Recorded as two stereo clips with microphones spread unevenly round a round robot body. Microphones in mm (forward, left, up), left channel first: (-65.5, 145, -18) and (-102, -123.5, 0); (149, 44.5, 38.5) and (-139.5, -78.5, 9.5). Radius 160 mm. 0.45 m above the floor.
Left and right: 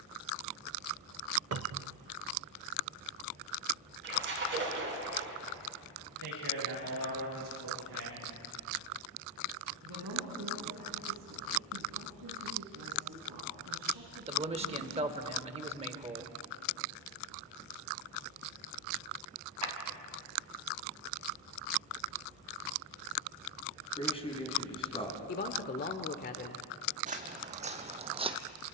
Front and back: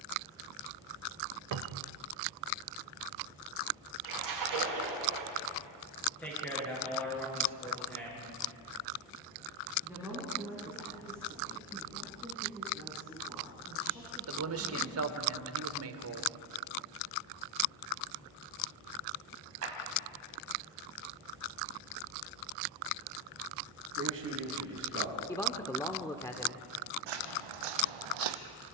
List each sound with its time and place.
1.5 s a cupboard door: 135° right, 0.6 m
4.0 s a splash: 145° right, 5 m
6.2 s a man speaking: 65° right, 7.5 m
9.8 s a woman speaking: 75° right, 4 m
14.3 s a man speaking: 165° right, 1.5 m
19.6 s a clap: 115° right, 3 m
23.9 s a man speaking: 150° left, 4 m
25.3 s a man speaking: 105° left, 1.0 m
27.1 s footsteps: 160° right, 2 m; by 28.4 s 165° right, 1.2 m